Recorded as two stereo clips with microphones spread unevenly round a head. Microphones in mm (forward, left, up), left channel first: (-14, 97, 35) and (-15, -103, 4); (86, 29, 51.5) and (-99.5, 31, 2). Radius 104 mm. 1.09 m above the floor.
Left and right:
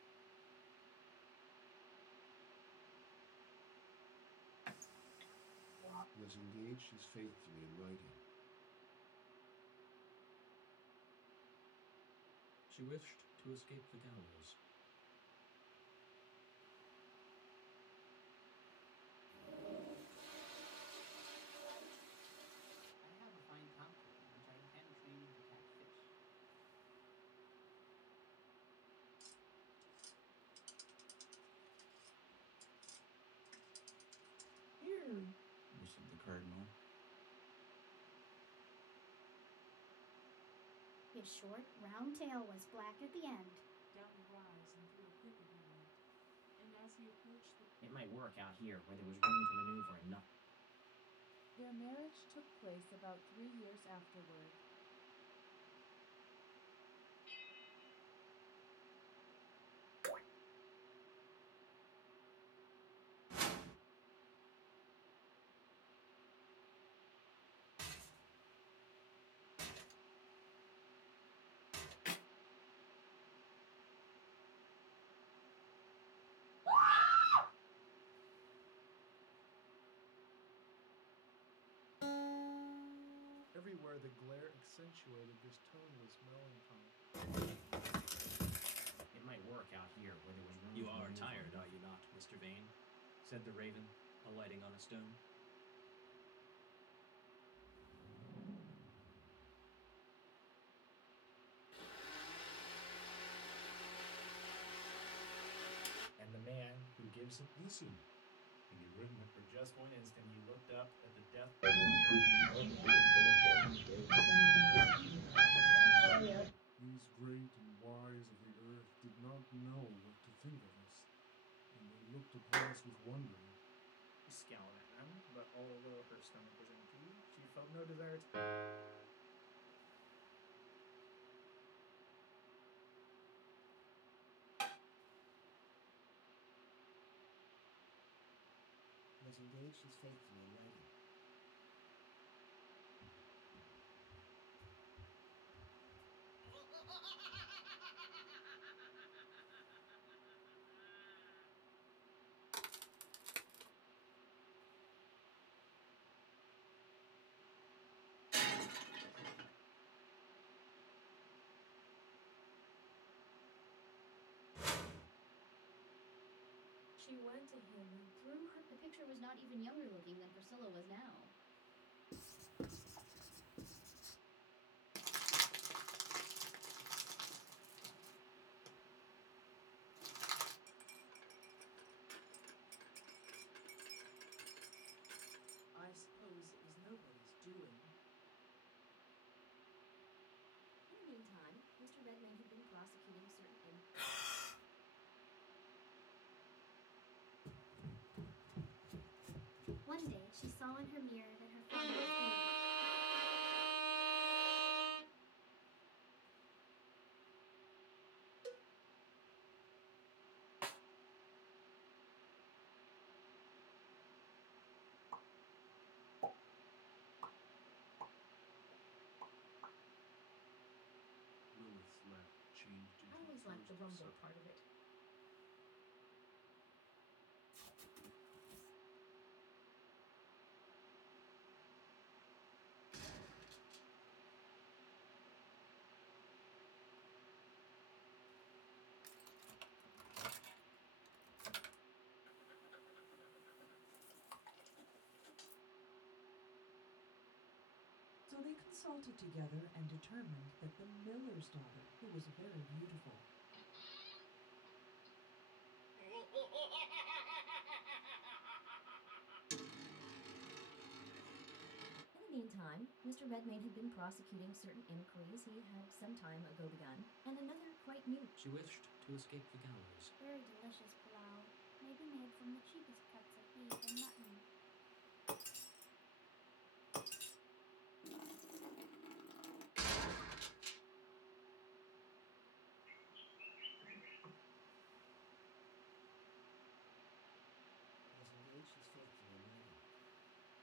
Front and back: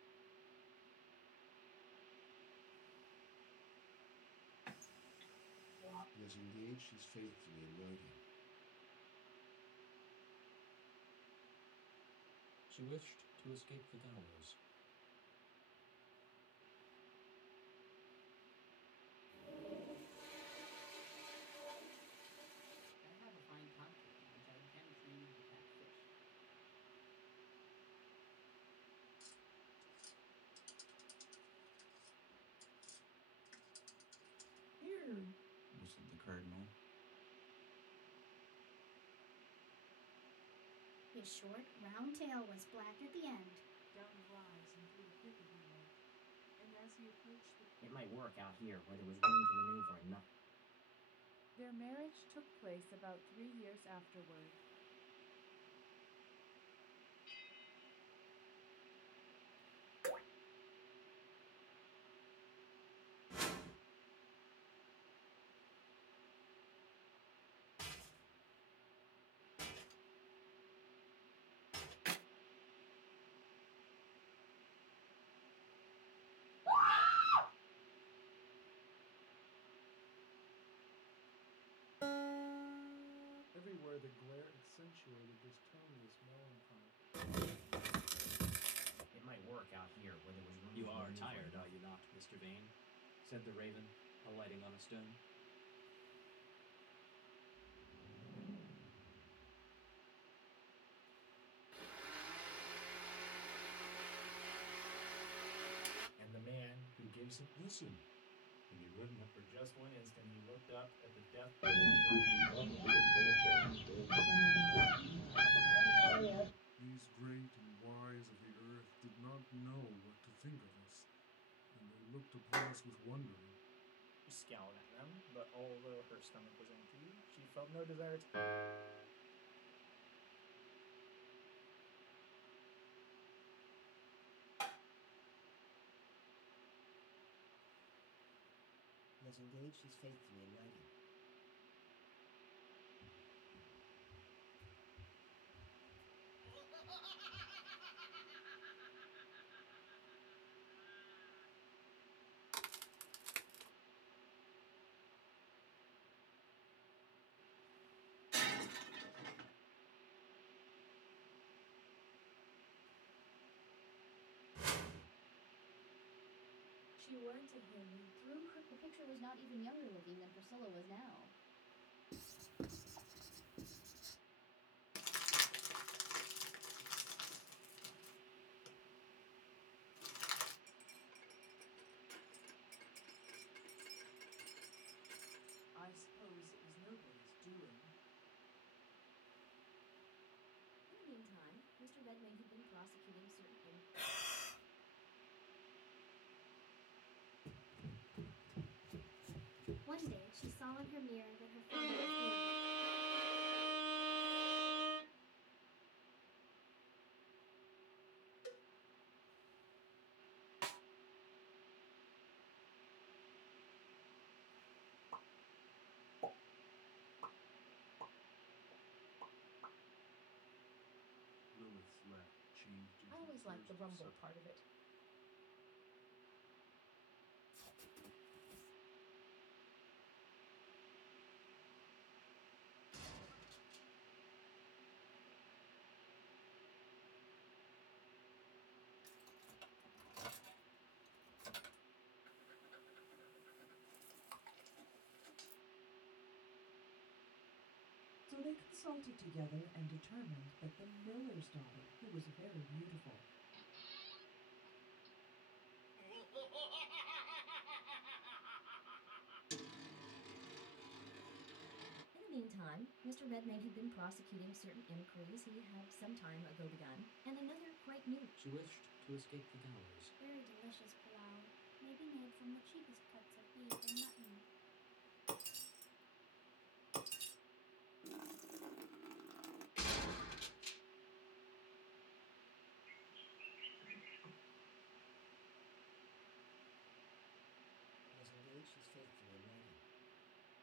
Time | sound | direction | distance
4.7 | a running tap | 95° right | 1.2 m
6.1 | a man speaking | 35° right | 0.6 m
12.7 | a man speaking | 125° left | 0.7 m
19.3 | a toilet flushing | 85° right | 1.6 m
23.0 | a man speaking | 45° right | 1.6 m
29.2 | tapping | 40° right | 1.3 m
34.8 | a man speaking | 145° right | 0.9 m
41.1 | a woman speaking | 170° right | 0.8 m
43.9 | a woman speaking | 95° right | 1.8 m
47.8 | a man speaking | 85° right | 1.0 m
49.2 | a piano | 90° right | 1.0 m
51.6 | a woman speaking | 155° left | 0.5 m
57.3 | a bell | 5° right | 0.7 m
60.0 | dripping | 100° right | 1.1 m
63.3 | a whoosh | 80° right | 1.0 m
67.8 | a rattle | 75° right | 1.4 m
72.0 | a clap | 145° left | 0.5 m
76.7 | a scream | 100° right | 0.8 m
82.0 | a guitar | 80° left | 0.7 m
83.5 | a man speaking | 60° right | 0.6 m
87.1 | tearing paper | 155° left | 0.8 m
89.1 | a man speaking | 115° right | 1.2 m
90.7 | a man speaking | 60° right | 1.0 m
97.5 | a whoosh | 30° right | 1.2 m
101.7 | a blender | 140° left | 0.6 m
106.2 | a man speaking | 10° right | 0.8 m
107.5 | a man speaking | 60° left | 0.6 m
109.3 | a man speaking | 90° right | 1.6 m
111.6 | a scream | 70° right | 0.7 m
116.8 | a man speaking | 20° left | 0.5 m
122.5 | a clap | 80° right | 0.8 m
124.3 | a man speaking | 130° left | 0.6 m
128.3 | a piano | 45° right | 1.0 m
134.6 | tapping | 70° right | 1.7 m
139.2 | a man speaking | 55° left | 0.5 m
143.0 | a cupboard door | 95° right | 1.9 m
146.4 | laughter | 90° right | 1.7 m
152.5 | a crack | 160° right | 0.5 m
158.3 | breaking glass | 140° right | 0.7 m
164.6 | a whoosh | straight behind | 1.0 m
167.0 | a woman speaking | 90° right | 1.7 m
168.7 | a woman speaking | 60° right | 0.9 m
172.1 | writing | 170° left | 0.7 m
174.9 | crumpling | 20° right | 0.6 m
180.7 | cutlery clinking | 120° right | 0.7 m
185.7 | a woman speaking | 85° right | 1.8 m
190.9 | a woman speaking | 55° right | 1.2 m
193.9 | breathing | 60° left | 0.7 m
197.4 | running footsteps | 50° right | 1.6 m
199.9 | a woman speaking | 95° right | 1.7 m
201.7 | a violin | 95° right | 1.2 m
208.4 | a cowbell | 25° right | 0.8 m
210.6 | a snare drum | 170° right | 0.6 m
215.1 | a pop | 120° right | 1.2 m
221.5 | a man speaking | 85° right | 1.3 m
223.1 | a woman speaking | 130° left | 0.8 m
227.5 | tape being pulled | 75° right | 1.6 m
232.9 | a gunshot | 120° right | 1.2 m
239.0 | keys jangling | 100° right | 0.6 m
242.3 | breathing | 150° left | 0.8 m
248.3 | a woman speaking | 95° right | 1.5 m
253.5 | a squeak | 135° left | 1.1 m
256.0 | laughter | 70° right | 1.3 m
259.5 | a dropped coin | 80° right | 1.8 m
262.1 | a woman speaking | 175° left | 1.3 m
268.4 | a man speaking | 115° right | 0.7 m
270.2 | a woman speaking | 165° right | 0.7 m
273.7 | breaking glass | 120° left | 0.9 m
278.0 | a splash | 150° left | 0.7 m
279.8 | a gunshot | 45° right | 1.2 m
282.9 | a bird | 165° right | 1.0 m
288.1 | a man speaking | 70° left | 1.0 m